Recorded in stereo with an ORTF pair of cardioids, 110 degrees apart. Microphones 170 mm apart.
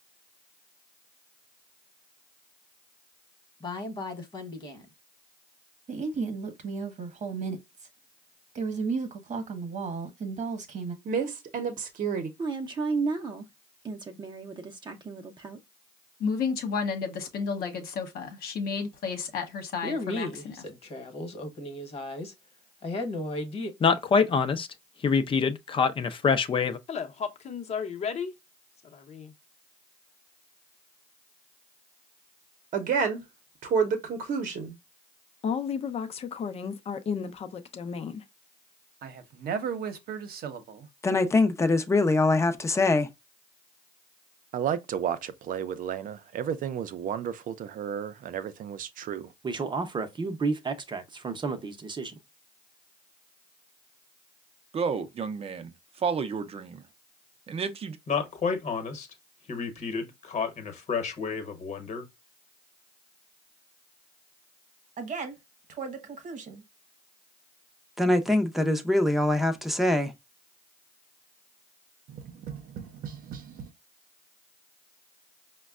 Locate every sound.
3.6 s a woman speaking: 30° left, 1.2 m
5.9 s a woman speaking: 45° right, 1.1 m
11.1 s a woman speaking: 55° right, 0.8 m
12.4 s a woman speaking: 25° right, 0.6 m
16.2 s a woman speaking: 70° left, 1.1 m
19.8 s a woman speaking: 35° left, 1.2 m
23.8 s a man speaking: 30° left, 0.6 m
26.9 s a woman speaking: 40° left, 0.8 m
32.7 s a woman speaking: 55° right, 0.8 m
35.4 s a woman speaking: 40° left, 0.6 m
39.0 s a man speaking: 65° right, 0.8 m
41.0 s a woman speaking: 15° left, 0.6 m
44.5 s a man speaking: 55° right, 0.5 m
49.4 s a man speaking: 25° right, 0.7 m
54.7 s a man speaking: 35° right, 0.6 m
58.1 s a man speaking: 45° left, 1.1 m
65.0 s a woman speaking: 50° right, 1.1 m
68.0 s a woman speaking: straight ahead, 0.6 m
72.1 s tapping: 60° right, 0.6 m